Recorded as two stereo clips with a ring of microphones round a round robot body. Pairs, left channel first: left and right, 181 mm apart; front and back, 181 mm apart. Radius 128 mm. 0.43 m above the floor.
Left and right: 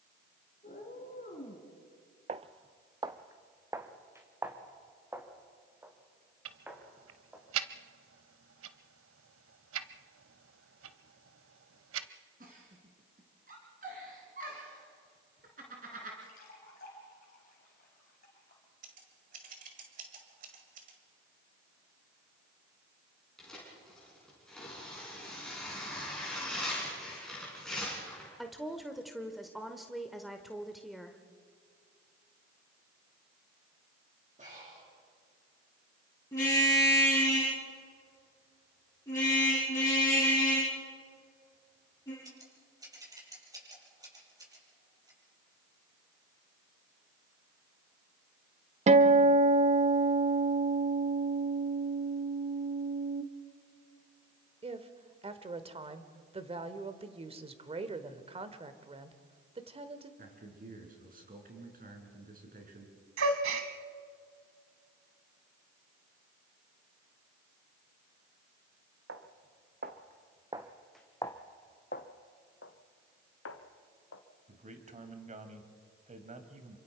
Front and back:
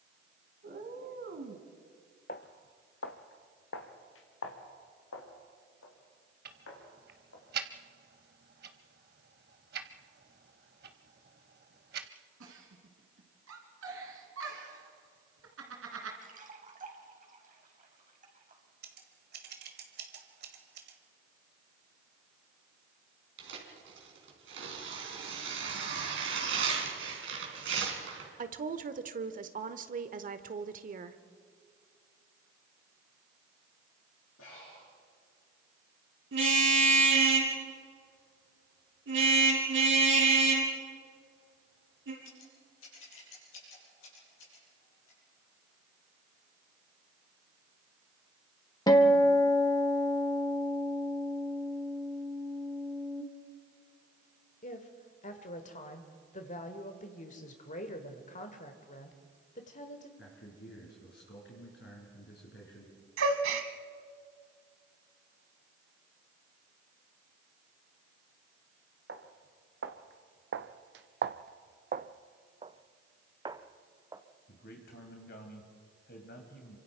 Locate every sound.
0.6 s a cat meowing: 150° left, 2.5 m
2.3 s footsteps: 40° right, 0.6 m; by 7.4 s 10° right, 5 m
6.5 s ticking: 125° right, 0.6 m
12.4 s a giggle: 150° right, 2.5 m
16.2 s a splash: 140° left, 3.5 m
18.8 s scissors: 140° right, 1.6 m
23.4 s tearing paper: straight behind, 4 m
28.4 s a woman speaking: straight behind, 1.0 m
34.4 s breathing: 45° right, 9 m
36.3 s a car horn: 170° left, 6.5 m
42.2 s scissors: 20° right, 6.5 m
48.9 s a guitar: 65° right, 1.0 m
54.6 s a woman speaking: 40° right, 1.5 m
60.2 s a man speaking: 50° right, 5 m
63.2 s a gasp: 135° right, 1.0 m
69.1 s footsteps: 130° right, 1.4 m; by 74.2 s 110° left, 1.9 m
74.5 s a man speaking: 45° right, 2.5 m